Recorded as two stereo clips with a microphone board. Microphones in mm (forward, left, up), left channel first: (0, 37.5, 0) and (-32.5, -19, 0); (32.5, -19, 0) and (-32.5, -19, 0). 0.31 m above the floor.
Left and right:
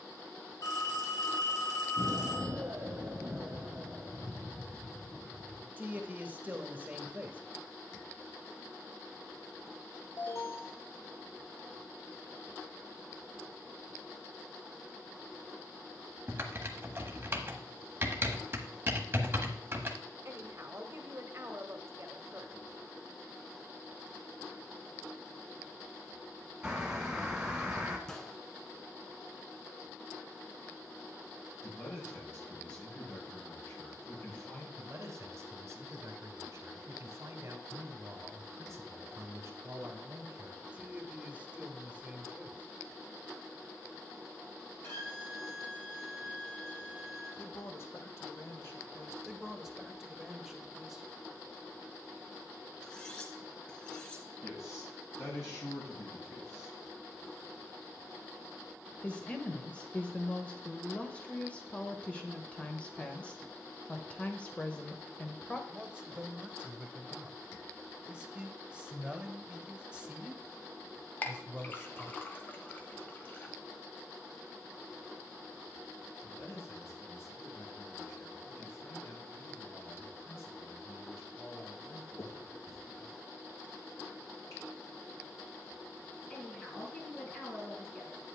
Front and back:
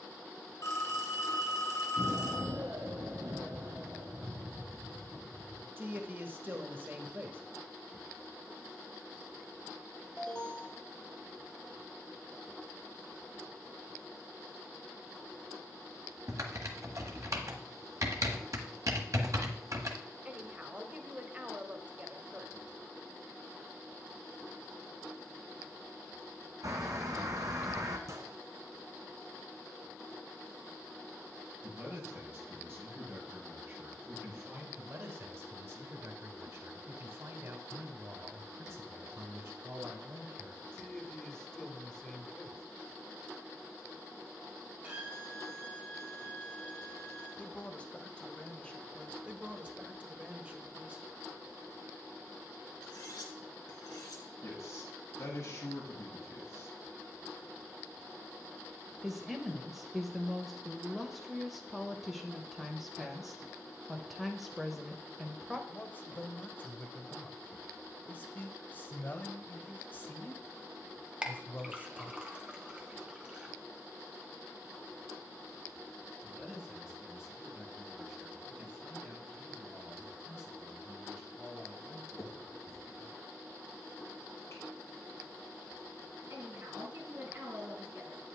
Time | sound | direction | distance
0.6 | a phone ringing | 35° left | 2 m
2.0 | an explosion | 175° right | 1.5 m
5.8 | a man speaking | 160° right | 1.1 m
10.2 | an alarm | 70° left | 2.5 m
16.3 | typing on a keyboard | 165° right | 1.3 m
20.2 | a woman speaking | 125° right | 1.2 m
26.6 | a bird | 160° left | 1.4 m
28.1 | a gunshot | 145° left | 1.1 m
31.6 | a man speaking | 120° left | 5 m
34.8 | a man speaking | 150° right | 1.8 m
40.7 | a man speaking | 70° right | 1.0 m
44.8 | a violin | 115° left | 5.5 m
47.4 | a woman speaking | 65° left | 1.2 m
49.2 | a woman speaking | 170° left | 1.0 m
52.8 | cutlery clinking | 10° right | 2.5 m
54.4 | a man speaking | 35° left | 3 m
59.0 | a woman speaking | 95° left | 1.0 m
65.7 | a man speaking | 45° right | 1.2 m
71.2 | a clink | 110° left | 1.2 m
76.2 | a man speaking | 105° left | 4.5 m
82.2 | a finger snap | 40° left | 4 m
86.3 | a woman speaking | 135° left | 5.5 m